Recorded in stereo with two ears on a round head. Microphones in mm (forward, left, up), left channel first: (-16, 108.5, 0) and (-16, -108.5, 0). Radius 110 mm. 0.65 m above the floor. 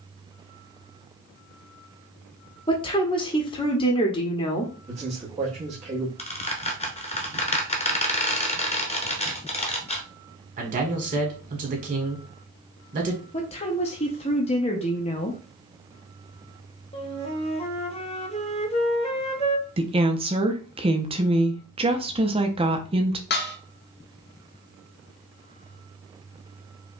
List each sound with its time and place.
2.7 s a woman speaking: 20° left (ahead or behind), 0.9 m
4.9 s a man speaking: 30° right (ahead or behind), 1.3 m
6.2 s a squeak: 30° left (ahead or behind), 1.0 m
10.6 s a man speaking: 30° right (ahead or behind), 1.6 m
13.3 s a woman speaking: 25° left (ahead or behind), 0.6 m
16.9 s a flute: 25° left (ahead or behind), 0.7 m
19.8 s a woman speaking: 25° right (ahead or behind), 0.5 m
23.3 s dishes clattering: 40° left (ahead or behind), 0.6 m